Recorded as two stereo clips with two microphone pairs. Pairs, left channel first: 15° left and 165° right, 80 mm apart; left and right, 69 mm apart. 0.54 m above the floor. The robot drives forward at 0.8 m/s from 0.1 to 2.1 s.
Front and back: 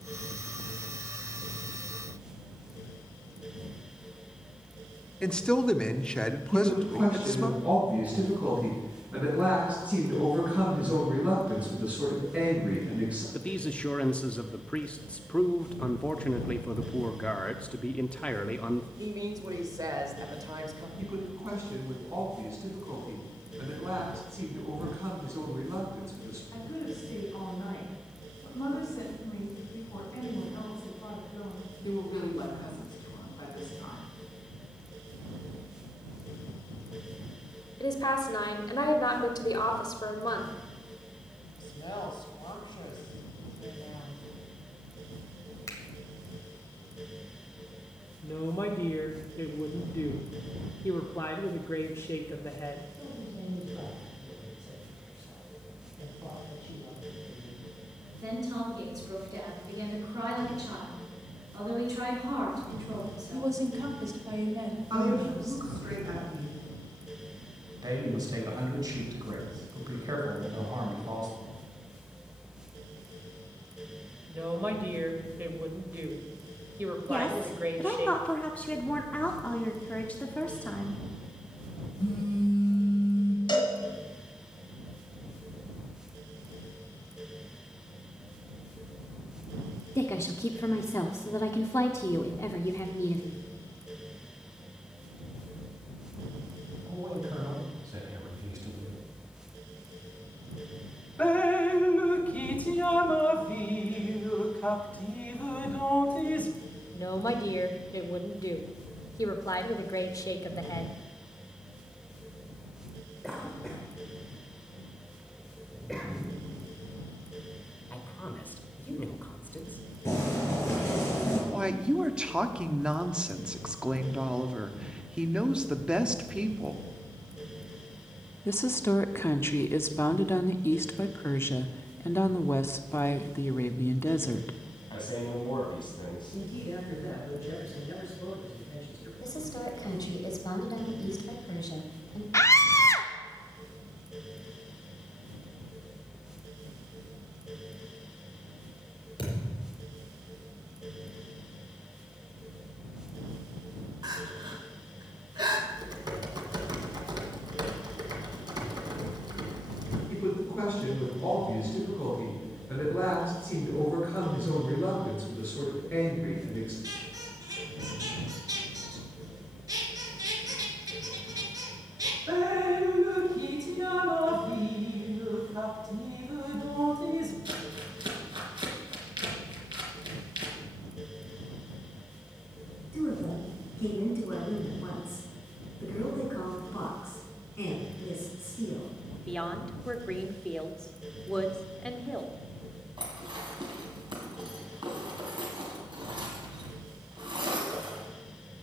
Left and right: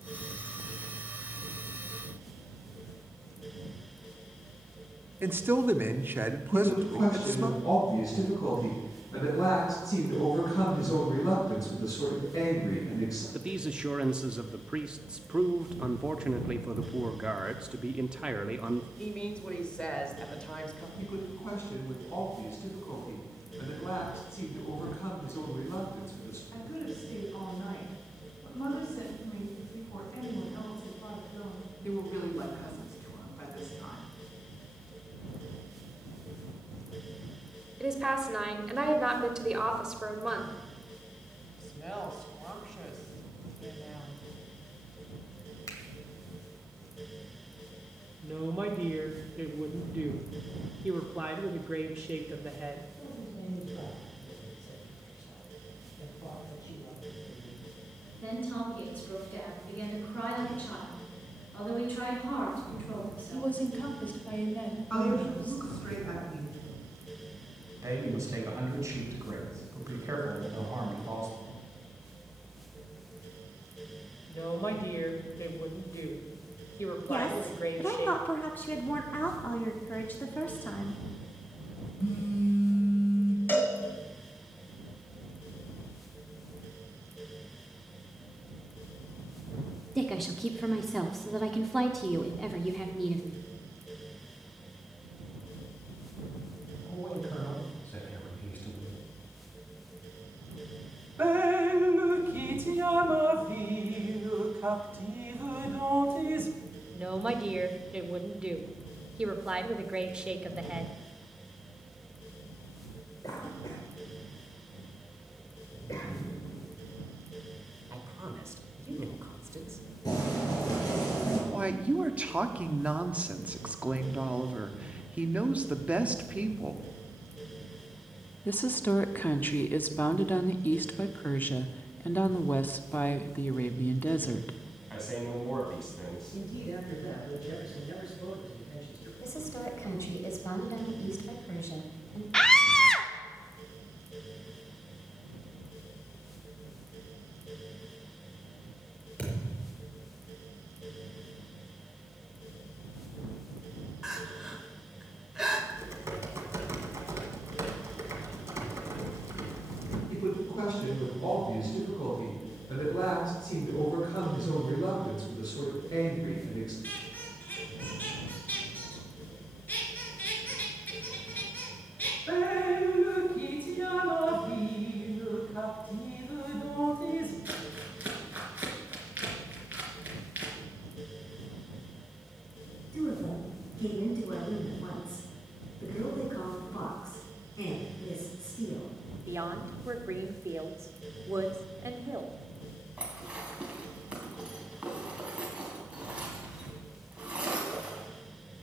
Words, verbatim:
And still the men chatted pleasantly at the smoke. Obvious difficulty, and at last seemed to overcome his own reluctance with a sort of angry and excited. But these assurances of the priests proved, unfortunately for the poor guards, to be entirely un... He means what he says at the time's come. He put the question with obvious difficulty, and at last seemed to overcome his own reluctance with a... I could have stayed all night, but Mother sent for me before anyone else had brought it home. They were really like cousins to him by this time. It is past nine, and I have not been to the office for a month. It smells scrumptious. No, my dear, it wouldn't do, he replied with a grave shake of the head. Then Tom Gates broke down and began to cry like a child, although he tried hard to control himself. He was encompassed by men. Others looked straight at me. Hey, you must take a hundred sheep to graze, but be careful that no harm befalls them. No, my dear, it wouldn't do, he replied yes, with a grave shake. But I thought perhaps you had worn out all your courage the first time. Dick I shall keep for myself, so that I can fly to you if ever you have need of me. Oh, well, Colonel, said Harry hastily. Belle quittiamo vil captive dantes. No, my dear, it wouldn't do, he replied with a grave shake of the head. I promised. You know, Constance. Why, you are talking nonsense, exclaimed Oliver. He knows the best people. This historic country is bounded on the east by Persia and on the west by the Arabian Desert. I say no more of these things. Indeed, after that, the Jefferson never spoke of the This historic country is bounded on the east by Persia and... Ah! With obvious difficulty, but at last seemed to overcome his own reluctance with a sort of angry and ex Two of them came into our room at once. The girl they called Fox and Miss Steele. Beyond were green fields, woods, and hills.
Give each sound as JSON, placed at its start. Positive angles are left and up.
{"t": 5.2, "sound": "a man speaking", "azimuth_deg": -60, "distance_m": 0.8}
{"t": 6.5, "sound": "a woman speaking", "azimuth_deg": 120, "distance_m": 6.0}
{"t": 13.3, "sound": "a man speaking", "azimuth_deg": -40, "distance_m": 0.6}
{"t": 19.0, "sound": "a woman speaking", "azimuth_deg": 165, "distance_m": 2.0}
{"t": 21.0, "sound": "a woman speaking", "azimuth_deg": 145, "distance_m": 4.5}
{"t": 26.5, "sound": "a woman speaking", "azimuth_deg": 65, "distance_m": 5.5}
{"t": 31.8, "sound": "a woman speaking", "azimuth_deg": 45, "distance_m": 4.5}
{"t": 37.8, "sound": "a woman speaking", "azimuth_deg": -10, "distance_m": 1.8}
{"t": 41.6, "sound": "a woman speaking", "azimuth_deg": 10, "distance_m": 3.0}
{"t": 45.7, "sound": "a finger snap", "azimuth_deg": 60, "distance_m": 2.0}
{"t": 48.2, "sound": "a woman speaking", "azimuth_deg": -15, "distance_m": 1.0}
{"t": 53.0, "sound": "a man speaking", "azimuth_deg": 110, "distance_m": 4.5}
{"t": 58.2, "sound": "a woman speaking", "azimuth_deg": 155, "distance_m": 7.0}
{"t": 63.3, "sound": "a woman speaking", "azimuth_deg": 155, "distance_m": 2.5}
{"t": 64.9, "sound": "a woman speaking", "azimuth_deg": 170, "distance_m": 7.0}
{"t": 67.8, "sound": "a man speaking", "azimuth_deg": -135, "distance_m": 4.5}
{"t": 74.3, "sound": "a woman speaking", "azimuth_deg": 135, "distance_m": 2.0}
{"t": 77.1, "sound": "a woman speaking", "azimuth_deg": 70, "distance_m": 1.3}
{"t": 82.0, "sound": "a phone buzzing", "azimuth_deg": 40, "distance_m": 4.5}
{"t": 83.5, "sound": "a cowbell", "azimuth_deg": 30, "distance_m": 2.0}
{"t": 90.0, "sound": "a woman speaking", "azimuth_deg": 5, "distance_m": 1.0}
{"t": 96.8, "sound": "a man speaking", "azimuth_deg": 155, "distance_m": 3.0}
{"t": 101.2, "sound": "dripping", "azimuth_deg": -45, "distance_m": 1.2}
{"t": 106.9, "sound": "a woman speaking", "azimuth_deg": -15, "distance_m": 1.3}
{"t": 113.2, "sound": "a cough", "azimuth_deg": 105, "distance_m": 1.6}
{"t": 117.9, "sound": "a woman speaking", "azimuth_deg": -50, "distance_m": 1.6}
{"t": 120.0, "sound": "boiling", "azimuth_deg": 75, "distance_m": 6.0}
{"t": 121.5, "sound": "a woman speaking", "azimuth_deg": -110, "distance_m": 0.9}
{"t": 128.4, "sound": "a woman speaking", "azimuth_deg": 50, "distance_m": 0.8}
{"t": 134.9, "sound": "a man speaking", "azimuth_deg": 10, "distance_m": 3.0}
{"t": 136.3, "sound": "a man speaking", "azimuth_deg": 75, "distance_m": 7.5}
{"t": 139.2, "sound": "a woman speaking", "azimuth_deg": 50, "distance_m": 2.5}
{"t": 142.3, "sound": "a scream", "azimuth_deg": 15, "distance_m": 0.7}
{"t": 149.2, "sound": "a thud", "azimuth_deg": 30, "distance_m": 5.5}
{"t": 154.0, "sound": "crying", "azimuth_deg": -170, "distance_m": 2.0}
{"t": 155.7, "sound": "typing on a keyboard", "azimuth_deg": -135, "distance_m": 2.0}
{"t": 160.1, "sound": "a woman speaking", "azimuth_deg": 85, "distance_m": 8.0}
{"t": 166.8, "sound": "a squeak", "azimuth_deg": 155, "distance_m": 3.0}
{"t": 172.3, "sound": "dripping", "azimuth_deg": 155, "distance_m": 2.5}
{"t": 177.4, "sound": "crumpling", "azimuth_deg": -155, "distance_m": 3.0}
{"t": 182.9, "sound": "a woman speaking", "azimuth_deg": 75, "distance_m": 7.0}
{"t": 189.3, "sound": "a woman speaking", "azimuth_deg": -60, "distance_m": 1.5}
{"t": 193.0, "sound": "dishes clattering", "azimuth_deg": -160, "distance_m": 3.0}